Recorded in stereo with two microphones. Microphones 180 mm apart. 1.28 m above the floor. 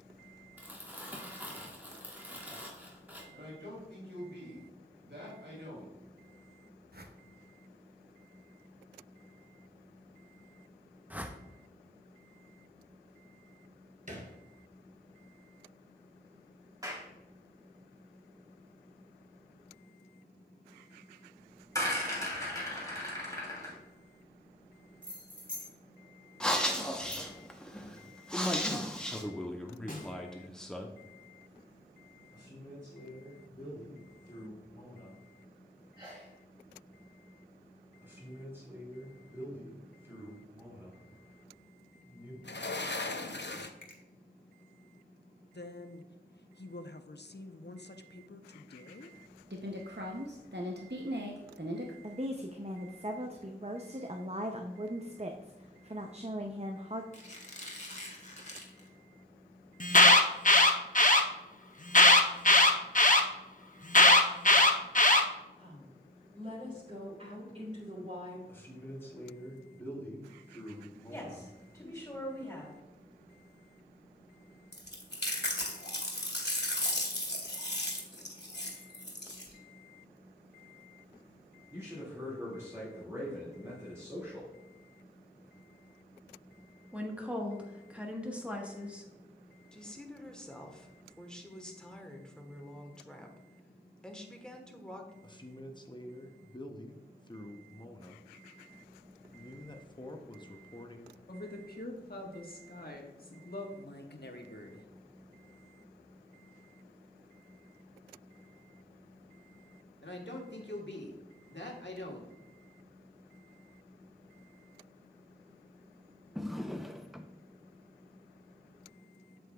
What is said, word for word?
But I don't think you'll be. That I know. Father William replied to his son. A few minutes later, Willie threw Mona. A few minutes later, Willie threw Mona. Newton. Then he will have received one such paper today? Dip into crumbs, then into beaten egg, then into... Of these he commanded several to be roasted alive on wooden spits, for not showing him hog... Let us go out into the wide... A few minutes later, Billy drew... Yes, to be sure we have. You should have heard her recite The Raven at the Methodist Social. When cold, cut into slices. She seated herself, for she was tired from her long tramp, and she began to rock. A few minutes later, Billy, through Mona, knew that Forbes was reporting. Over the pure cloudless sky was the love-line canary bird. And I don't think you'll be. That I don't.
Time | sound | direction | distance
0.6 | crumpling | 10° right (ahead or behind) | 1.7 m
3.3 | a man speaking | 75° right (ahead or behind) | 3 m
6.9 | a whoosh | 60° right (ahead or behind) | 0.7 m
11.1 | a whoosh | 10° right (ahead or behind) | 0.7 m
14.1 | a thud | 45° right (ahead or behind) | 1.6 m
16.8 | a clap | 20° right (ahead or behind) | 1.5 m
21.8 | a rattle | 20° left (ahead or behind) | 3 m
25.0 | keys jangling | 45° right (ahead or behind) | 2 m
26.4 | breathing | 5° left (ahead or behind) | 0.9 m
28.3 | a man speaking | 5° left (ahead or behind) | 0.7 m
29.9 | a snare drum | 45° left (ahead or behind) | 2.0 m
32.3 | a man speaking | 30° left (ahead or behind) | 3.5 m
36.0 | a sneeze | 25° right (ahead or behind) | 1.1 m
38.0 | a man speaking | 15° right (ahead or behind) | 3.5 m
42.4 | a sliding door | 75° left (ahead or behind) | 0.6 m
43.8 | a finger snap | 50° left (ahead or behind) | 1.4 m
45.5 | a woman speaking | 70° left (ahead or behind) | 0.6 m
49.5 | a woman speaking | 70° right (ahead or behind) | 0.7 m
52.0 | a woman speaking | 35° right (ahead or behind) | 0.5 m
57.1 | a squeak | 40° left (ahead or behind) | 1.5 m
59.8 | an alarm | 45° left (ahead or behind) | 0.7 m
65.6 | a woman speaking | 40° right (ahead or behind) | 3 m
68.5 | a man speaking | 10° left (ahead or behind) | 3 m
71.1 | a woman speaking | 15° left (ahead or behind) | 3 m
74.7 | chewing | 65° left (ahead or behind) | 1.9 m
81.7 | a man speaking | 15° right (ahead or behind) | 2 m
86.9 | a woman speaking | 5° right (ahead or behind) | 1.3 m
89.7 | a woman speaking | 5° left (ahead or behind) | 1.1 m
95.2 | a man speaking | 25° left (ahead or behind) | 0.7 m
101.3 | a woman speaking | 55° left (ahead or behind) | 1.5 m
103.8 | a man speaking | 65° left (ahead or behind) | 0.9 m
110.0 | a man speaking | 80° left | 1.4 m
116.3 | a drawer | centre (ahead or behind) | 0.5 m